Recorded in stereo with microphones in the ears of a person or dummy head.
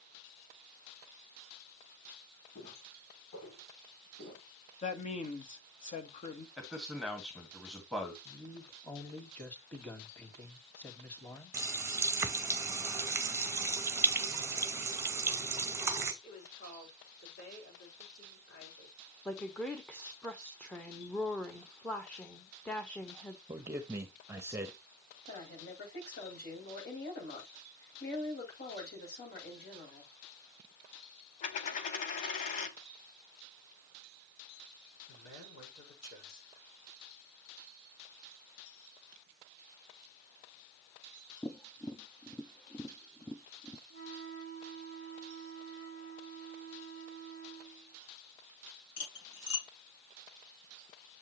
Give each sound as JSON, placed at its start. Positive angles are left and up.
{"t": 2.5, "sound": "footsteps", "side_deg": 60, "distance_m": 6.5}
{"t": 4.8, "sound": "a man speaking", "side_deg": 45, "distance_m": 1.4}
{"t": 6.6, "sound": "a man speaking", "side_deg": 5, "distance_m": 1.9}
{"t": 8.2, "sound": "a man speaking", "side_deg": 10, "distance_m": 1.8}
{"t": 11.5, "sound": "a running tap", "side_deg": -15, "distance_m": 0.9}
{"t": 16.2, "sound": "a woman speaking", "side_deg": 75, "distance_m": 6.0}
{"t": 19.2, "sound": "a woman speaking", "side_deg": 10, "distance_m": 1.1}
{"t": 23.5, "sound": "a man speaking", "side_deg": -15, "distance_m": 0.8}
{"t": 25.3, "sound": "a woman speaking", "side_deg": 70, "distance_m": 7.5}
{"t": 31.4, "sound": "a dropped coin", "side_deg": 45, "distance_m": 0.8}
{"t": 35.1, "sound": "a man speaking", "side_deg": 80, "distance_m": 5.5}
{"t": 41.4, "sound": "tapping", "side_deg": 10, "distance_m": 0.7}
{"t": 43.9, "sound": "a flute", "side_deg": 45, "distance_m": 2.0}
{"t": 49.0, "sound": "cutlery clinking", "side_deg": 75, "distance_m": 3.0}